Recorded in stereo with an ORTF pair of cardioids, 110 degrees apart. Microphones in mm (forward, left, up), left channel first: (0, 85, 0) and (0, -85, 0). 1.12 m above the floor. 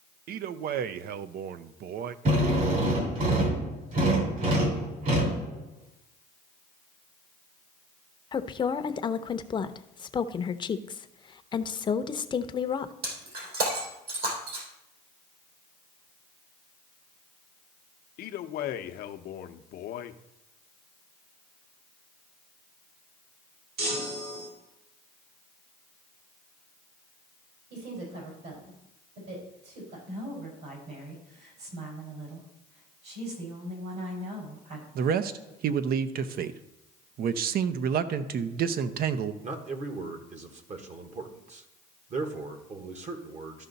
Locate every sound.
0.3 s a man speaking: 65° right, 0.6 m
2.2 s a drill: 50° right, 3 m
8.3 s a woman speaking: 30° left, 0.7 m
13.0 s breaking glass: 70° right, 4 m
18.2 s a man speaking: 70° left, 0.7 m
23.8 s a chime: 65° right, 4.5 m
27.7 s a woman speaking: 70° right, 5 m
30.1 s a woman speaking: 70° right, 6 m
35.0 s a man speaking: 60° right, 0.7 m
39.4 s a man speaking: 45° right, 1.3 m